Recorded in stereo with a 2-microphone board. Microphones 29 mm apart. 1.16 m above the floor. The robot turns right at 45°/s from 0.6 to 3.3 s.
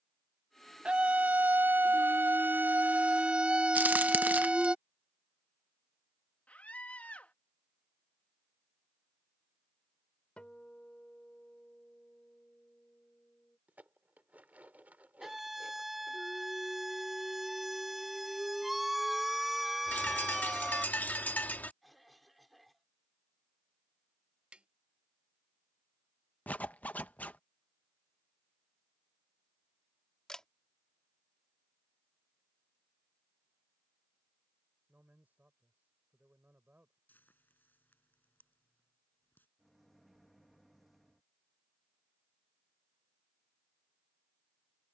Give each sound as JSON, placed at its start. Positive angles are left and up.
{"t": 0.8, "sound": "a scream", "azimuth_deg": -145}
{"t": 3.8, "sound": "a crack", "side_deg": -65}
{"t": 6.5, "sound": "a scream", "side_deg": 50}
{"t": 10.4, "sound": "a guitar", "side_deg": 40}
{"t": 13.7, "sound": "dishes clattering", "side_deg": -60}
{"t": 15.2, "sound": "a scream", "side_deg": -5}
{"t": 19.9, "sound": "a bird", "side_deg": 75}
{"t": 21.8, "sound": "a cough", "side_deg": 0}
{"t": 24.5, "sound": "tapping", "side_deg": -40}
{"t": 26.5, "sound": "a zipper", "side_deg": 60}
{"t": 30.3, "sound": "a camera shutter", "side_deg": 25}
{"t": 34.9, "sound": "a man speaking", "side_deg": -70}
{"t": 37.1, "sound": "frying", "side_deg": 85}
{"t": 39.6, "sound": "a microwave", "side_deg": 0}